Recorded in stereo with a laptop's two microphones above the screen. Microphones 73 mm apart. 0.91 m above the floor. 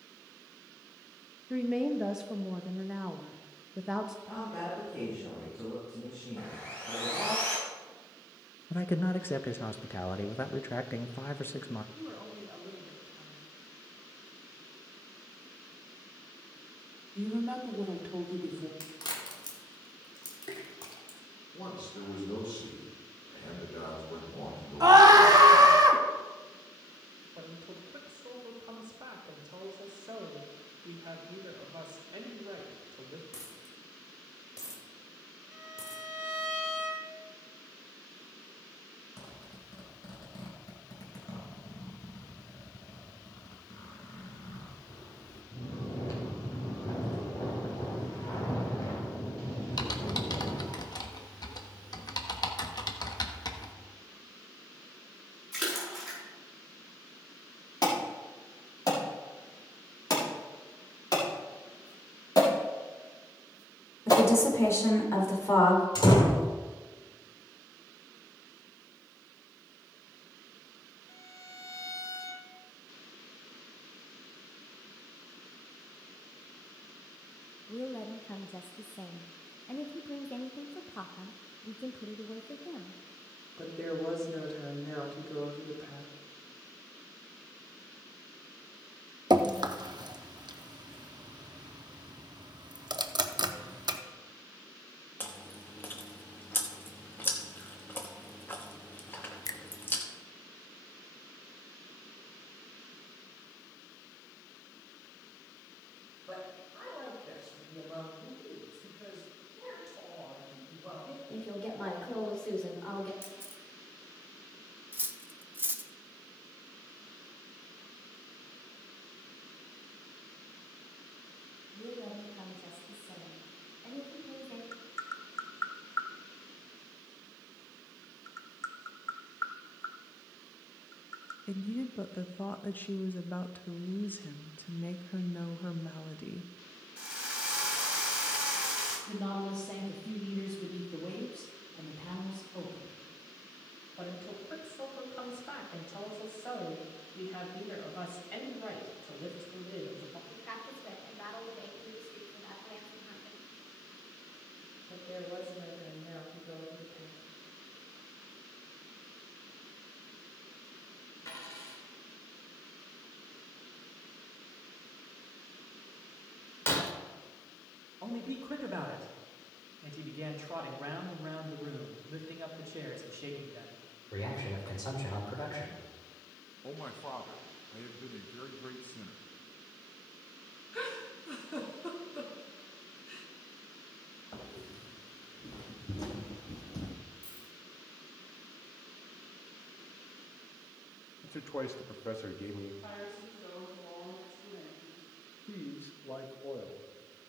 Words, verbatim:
He remained thus for more than an hour, without stop occasionally to look to machine. But I could not accept his hospitality without retracting five or six months. Do you remember what I told you before? Once there was no sea, and the gods went on to go. Ah! But until Quicksilver comes back and tells us so, we have neither of us any right to live. The dissipation of the fog we'll let him come just the same, and if he brings anything for Papa, we can put it away for him. But there was no time now to go over the path. If you'll get my clothes, Susan, I'll get... We'll let him come just the same. And if he pays it... It needed but the thought that she was about to lose him to make her know her malady. The Nautilus sank a few meters beneath the waves, and the panels opened. But until Quicksilver comes back and tells us so, we have neither of us any right to lift the lid of the bucket. Practice with and battle the way through the streets without glancing behind. But there was no time now to go over the path. Only be quick about it. And he began trotting round and round the room, lifting up the chairs and shaking them. Reaction of consumption on production. Oh, my father, I have been a very great sinner. Once or twice the professor gave me thieves like oil.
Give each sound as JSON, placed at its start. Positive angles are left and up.
{"t": 1.5, "sound": "a woman speaking", "side_deg": -10, "distance_m": 0.5}
{"t": 4.2, "sound": "a man speaking", "side_deg": 10, "distance_m": 6.0}
{"t": 6.4, "sound": "sawing", "side_deg": 20, "distance_m": 5.0}
{"t": 8.7, "sound": "a man speaking", "side_deg": 30, "distance_m": 0.7}
{"t": 11.9, "sound": "a woman speaking", "side_deg": -20, "distance_m": 1.6}
{"t": 17.1, "sound": "a woman speaking", "side_deg": -20, "distance_m": 2.5}
{"t": 18.8, "sound": "a crack", "side_deg": 70, "distance_m": 1.8}
{"t": 21.5, "sound": "a man speaking", "side_deg": 75, "distance_m": 3.0}
{"t": 24.8, "sound": "a scream", "side_deg": -60, "distance_m": 1.9}
{"t": 27.3, "sound": "a woman speaking", "side_deg": -70, "distance_m": 1.5}
{"t": 33.3, "sound": "a dropped coin", "side_deg": 45, "distance_m": 1.9}
{"t": 35.5, "sound": "a violin", "side_deg": -15, "distance_m": 2.5}
{"t": 39.2, "sound": "a zipper", "side_deg": 55, "distance_m": 3.5}
{"t": 45.5, "sound": "snoring", "side_deg": 45, "distance_m": 3.5}
{"t": 49.8, "sound": "typing on a keyboard", "side_deg": 65, "distance_m": 1.1}
{"t": 55.5, "sound": "a splash", "side_deg": 0, "distance_m": 5.0}
{"t": 57.8, "sound": "an alarm", "side_deg": 55, "distance_m": 3.5}
{"t": 64.1, "sound": "a woman speaking", "side_deg": 35, "distance_m": 3.5}
{"t": 66.0, "sound": "a door slam", "side_deg": 80, "distance_m": 2.0}
{"t": 71.1, "sound": "a violin", "side_deg": 50, "distance_m": 0.9}
{"t": 77.7, "sound": "a woman speaking", "side_deg": 25, "distance_m": 0.6}
{"t": 83.6, "sound": "a woman speaking", "side_deg": 5, "distance_m": 3.0}
{"t": 89.3, "sound": "dripping", "side_deg": -65, "distance_m": 0.7}
{"t": 95.2, "sound": "chewing", "side_deg": 25, "distance_m": 1.1}
{"t": 99.5, "sound": "a finger snap", "side_deg": 55, "distance_m": 0.5}
{"t": 106.3, "sound": "a man speaking", "side_deg": -5, "distance_m": 3.5}
{"t": 111.3, "sound": "a woman speaking", "side_deg": 10, "distance_m": 3.5}
{"t": 113.2, "sound": "a camera shutter", "side_deg": 30, "distance_m": 1.0}
{"t": 114.9, "sound": "cutlery clinking", "side_deg": -25, "distance_m": 0.7}
{"t": 121.7, "sound": "a woman speaking", "side_deg": 25, "distance_m": 5.5}
{"t": 124.7, "sound": "tapping", "side_deg": 50, "distance_m": 0.7}
{"t": 131.5, "sound": "a woman speaking", "side_deg": 25, "distance_m": 0.5}
{"t": 137.0, "sound": "a drill", "side_deg": -15, "distance_m": 3.5}
{"t": 139.1, "sound": "a woman speaking", "side_deg": 20, "distance_m": 1.9}
{"t": 144.0, "sound": "a woman speaking", "side_deg": 20, "distance_m": 4.5}
{"t": 150.3, "sound": "a woman speaking", "side_deg": 15, "distance_m": 3.5}
{"t": 154.9, "sound": "a woman speaking", "side_deg": 25, "distance_m": 6.0}
{"t": 161.2, "sound": "a dropped coin", "side_deg": 40, "distance_m": 4.5}
{"t": 166.7, "sound": "breaking glass", "side_deg": 30, "distance_m": 1.6}
{"t": 168.0, "sound": "a man speaking", "side_deg": -40, "distance_m": 1.5}
{"t": 174.1, "sound": "a man speaking", "side_deg": 60, "distance_m": 2.5}
{"t": 176.6, "sound": "a man speaking", "side_deg": 25, "distance_m": 0.9}
{"t": 180.7, "sound": "a giggle", "side_deg": 10, "distance_m": 2.5}
{"t": 184.3, "sound": "footsteps", "side_deg": 65, "distance_m": 4.0}
{"t": 187.2, "sound": "a dropped coin", "side_deg": 80, "distance_m": 1.8}
{"t": 191.2, "sound": "a man speaking", "side_deg": 40, "distance_m": 1.2}
{"t": 192.8, "sound": "a woman speaking", "side_deg": 60, "distance_m": 3.5}
{"t": 195.5, "sound": "a man speaking", "side_deg": 30, "distance_m": 1.5}